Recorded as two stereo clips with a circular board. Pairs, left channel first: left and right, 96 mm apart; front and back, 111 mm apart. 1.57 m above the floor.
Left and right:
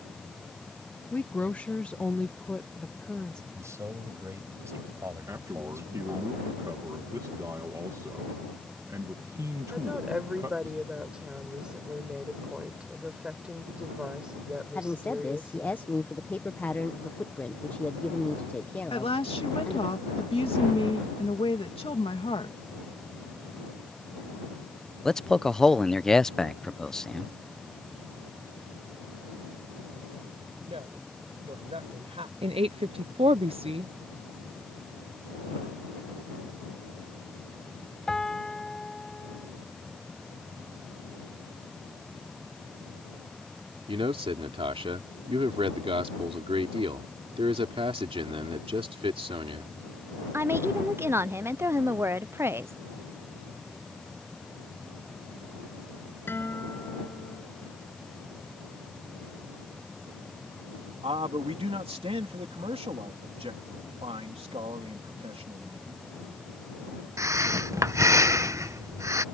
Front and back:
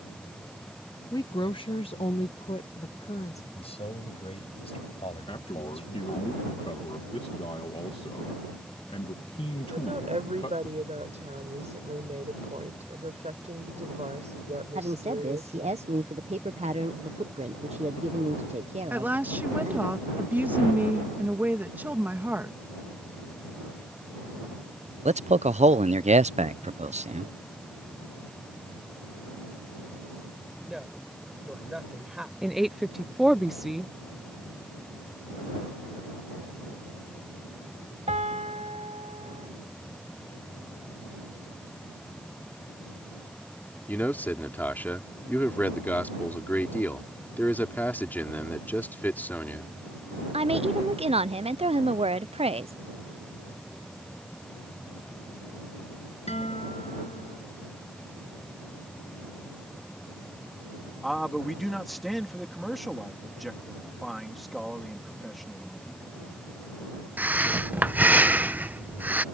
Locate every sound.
1.1 s a woman speaking: 30° left; by 3.5 s 10° left
3.5 s a man speaking: 30° right
5.3 s a man speaking: 35° right
9.7 s a woman speaking: 170° right
14.8 s a woman speaking: 160° left
18.9 s a woman speaking: 105° left
25.1 s a man speaking: 175° left
30.5 s a woman speaking: 95° right
32.4 s a woman speaking: 90° right
38.1 s a piano: 175° left
43.9 s a man speaking: 75° right
50.3 s a woman speaking: 155° right
56.3 s a guitar: 25° left
61.0 s a man speaking: 90° right
67.2 s breathing: 115° right